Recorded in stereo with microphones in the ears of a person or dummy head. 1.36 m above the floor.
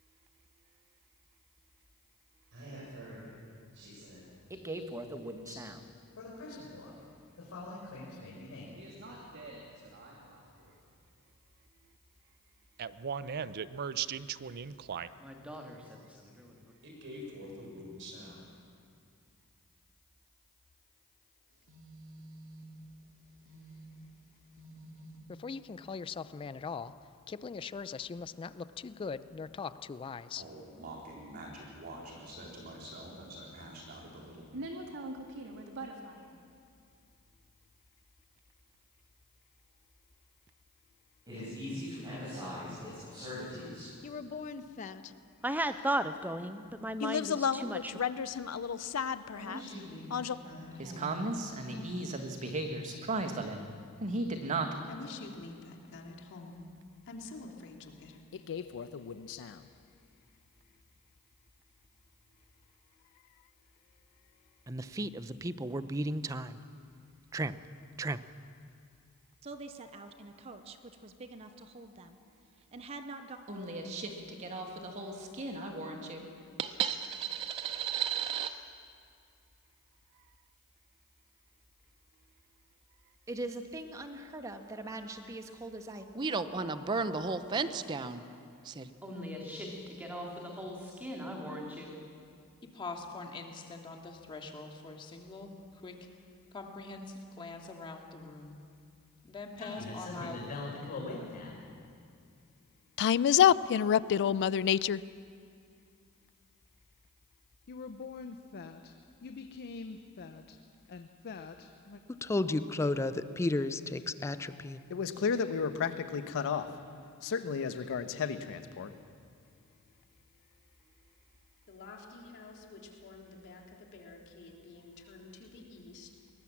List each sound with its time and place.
2.5 s a man speaking: 75° right (ahead or behind), 7 m
4.5 s a man speaking: 15° right (ahead or behind), 1.5 m
6.2 s a man speaking: 90° left, 5.5 m
8.8 s a man speaking: 70° right (ahead or behind), 2.5 m
12.8 s a man speaking: 65° right (ahead or behind), 0.7 m
15.2 s a man speaking: 10° right (ahead or behind), 2 m
16.8 s a man speaking: 75° right (ahead or behind), 7 m
21.5 s a phone buzzing: 85° right, 3 m
25.3 s a man speaking: 25° left (ahead or behind), 0.6 m
30.4 s a man speaking: 50° right (ahead or behind), 4 m
34.5 s a woman speaking: 65° right (ahead or behind), 2 m
41.3 s a man speaking: 25° right (ahead or behind), 8 m
44.0 s a woman speaking: 35° left (ahead or behind), 1.1 m
45.4 s a woman speaking: 15° right (ahead or behind), 0.7 m
47.0 s a woman speaking: 75° left (ahead or behind), 0.9 m
49.4 s a woman speaking: 20° right (ahead or behind), 6.5 m
50.8 s a man speaking: 40° right (ahead or behind), 1.6 m
54.9 s a woman speaking: 65° left (ahead or behind), 3 m
58.3 s a man speaking: 60° left (ahead or behind), 0.7 m
64.7 s a man speaking: 25° right (ahead or behind), 0.7 m
69.4 s a woman speaking: 40° right (ahead or behind), 1.0 m
73.5 s a woman speaking: 45° right (ahead or behind), 2.5 m
76.6 s a dropped coin: 30° right (ahead or behind), 0.8 m
83.3 s a woman speaking: 25° right (ahead or behind), 1.5 m
86.2 s a woman speaking: 35° right (ahead or behind), 1.0 m
89.0 s a woman speaking: 10° right (ahead or behind), 3 m
92.6 s a woman speaking: 20° left (ahead or behind), 2.5 m
99.6 s a man speaking: 45° left (ahead or behind), 5.5 m
103.0 s a woman speaking: 60° left (ahead or behind), 0.5 m
107.7 s a woman speaking: 50° left (ahead or behind), 1.0 m
112.1 s a woman speaking: 10° left (ahead or behind), 0.8 m
114.9 s a man speaking: 70° left (ahead or behind), 1.2 m
121.7 s a woman speaking: 60° left (ahead or behind), 4 m